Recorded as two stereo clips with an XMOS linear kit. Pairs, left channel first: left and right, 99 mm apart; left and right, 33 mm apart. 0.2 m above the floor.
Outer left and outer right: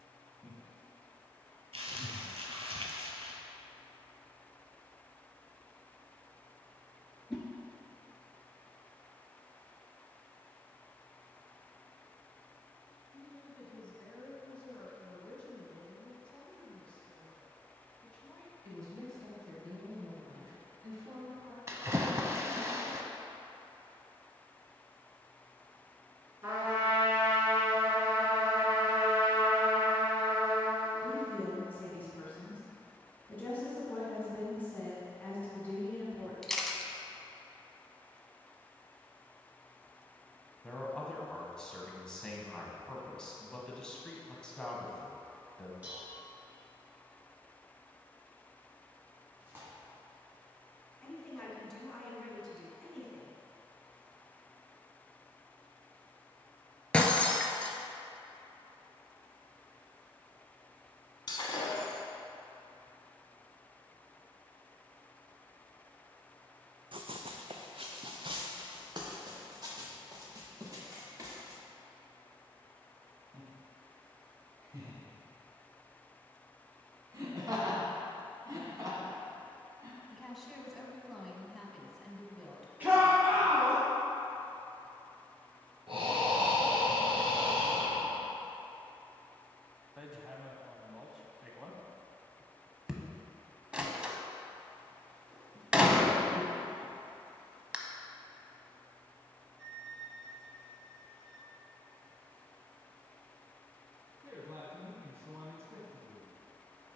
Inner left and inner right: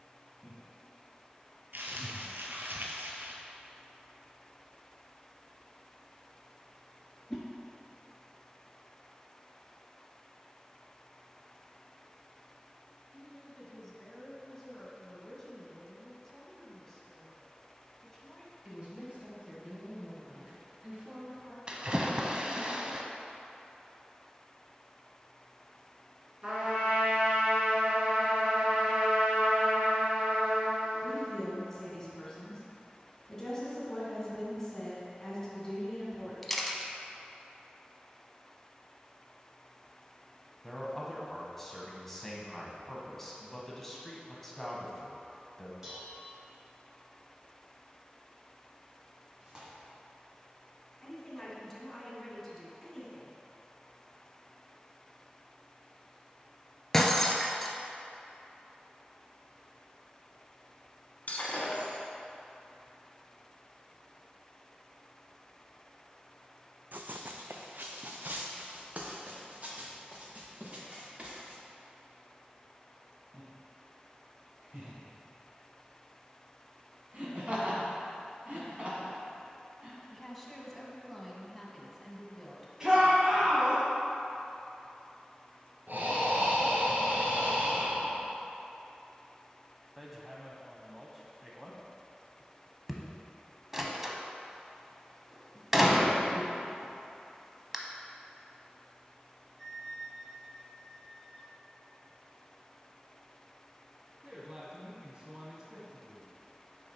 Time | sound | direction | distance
0.4 | laughter | 5° right (ahead or behind) | 2 m
1.7 | crumpling | 85° right | 0.8 m
7.3 | a whoosh | centre (ahead or behind) | 1.3 m
13.1 | a woman speaking | 15° left (ahead or behind) | 1.1 m
18.6 | a woman speaking | 35° right (ahead or behind) | 1.9 m
21.7 | a splash | 30° right (ahead or behind) | 0.6 m
26.4 | a trumpet | 30° right (ahead or behind) | 2 m
31.0 | a woman speaking | 15° left (ahead or behind) | 1.9 m
36.4 | a camera shutter | 5° left (ahead or behind) | 0.6 m
40.6 | a man speaking | 10° left (ahead or behind) | 1.0 m
45.8 | dishes clattering | 15° right (ahead or behind) | 1.5 m
49.4 | tearing paper | 20° right (ahead or behind) | 2 m
51.0 | a woman speaking | 5° left (ahead or behind) | 1.7 m
56.9 | breaking glass | 10° left (ahead or behind) | 0.7 m
61.3 | breaking glass | 45° left (ahead or behind) | 1.1 m
66.9 | running footsteps | 60° right (ahead or behind) | 0.6 m
73.3 | laughter | 40° right (ahead or behind) | 1.9 m
80.1 | a woman speaking | centre (ahead or behind) | 1.1 m
82.8 | a shout | 20° right (ahead or behind) | 1.5 m
85.9 | breathing | 70° right (ahead or behind) | 1.5 m
90.0 | hammering | 5° right (ahead or behind) | 0.8 m
93.7 | a door slam | 10° right (ahead or behind) | 0.7 m
99.6 | a flute | 5° left (ahead or behind) | 1.3 m
104.2 | a man speaking | 25° right (ahead or behind) | 1.1 m